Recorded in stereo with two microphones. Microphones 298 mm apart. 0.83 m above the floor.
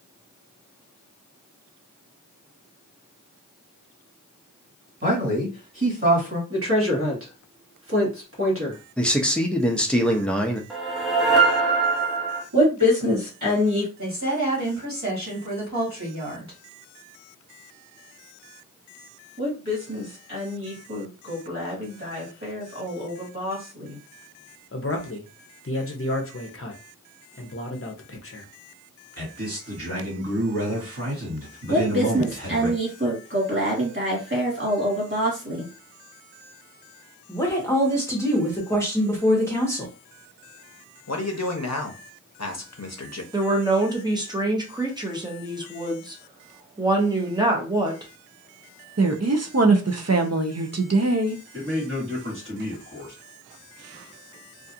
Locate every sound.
5.0 s a man speaking: 40° right (ahead or behind), 1.7 m
6.5 s a woman speaking: 45° right (ahead or behind), 1.2 m
9.0 s a man speaking: 5° left (ahead or behind), 0.5 m
10.7 s a whoosh: centre (ahead or behind), 0.8 m
12.5 s a woman speaking: 70° right (ahead or behind), 1.2 m
14.0 s a woman speaking: 55° right (ahead or behind), 1.7 m
19.4 s a woman speaking: 40° right (ahead or behind), 1.6 m
24.7 s a man speaking: 45° left (ahead or behind), 0.7 m
29.2 s a man speaking: 50° right (ahead or behind), 1.9 m
31.7 s a woman speaking: 35° right (ahead or behind), 1.7 m
37.3 s a woman speaking: 10° left (ahead or behind), 0.9 m
41.1 s a man speaking: 55° left (ahead or behind), 0.7 m
43.3 s a woman speaking: 15° right (ahead or behind), 0.7 m
49.0 s a woman speaking: 55° right (ahead or behind), 0.5 m
51.5 s a man speaking: 40° right (ahead or behind), 1.6 m